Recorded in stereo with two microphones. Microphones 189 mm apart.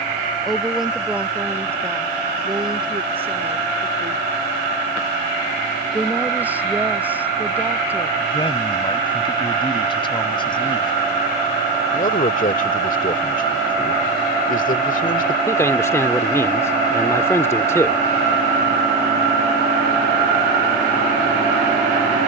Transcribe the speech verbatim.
Over went the bronco and was back, rolling to its side quickly. Bernardus, yes, the doctor. Then you might think it your duty to tell Missus Leaf. Another objection to this definition of truth is that it assumes the... I think I understand what he means, and my friends do too.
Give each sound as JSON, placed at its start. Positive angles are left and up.
{"t": 0.4, "sound": "a woman speaking", "side_deg": 0}
{"t": 5.9, "sound": "a woman speaking", "side_deg": -10}
{"t": 8.2, "sound": "a man speaking", "side_deg": 25}
{"t": 11.9, "sound": "a man speaking", "side_deg": 45}
{"t": 15.5, "sound": "a man speaking", "side_deg": 15}